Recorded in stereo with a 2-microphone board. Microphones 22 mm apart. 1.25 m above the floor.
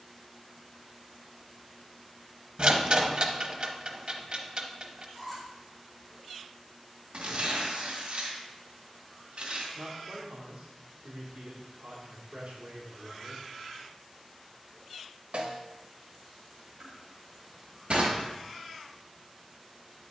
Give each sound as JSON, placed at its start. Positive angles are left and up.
{"t": 2.6, "sound": "a rattle", "side_deg": -45, "distance_m": 0.8}
{"t": 5.2, "sound": "a squeak", "side_deg": -15, "distance_m": 3.0}
{"t": 7.1, "sound": "tearing paper", "side_deg": -75, "distance_m": 2.0}
{"t": 9.8, "sound": "a man speaking", "side_deg": -70, "distance_m": 1.6}
{"t": 15.3, "sound": "a snare drum", "side_deg": -75, "distance_m": 1.0}
{"t": 16.8, "sound": "crushing", "side_deg": -70, "distance_m": 3.5}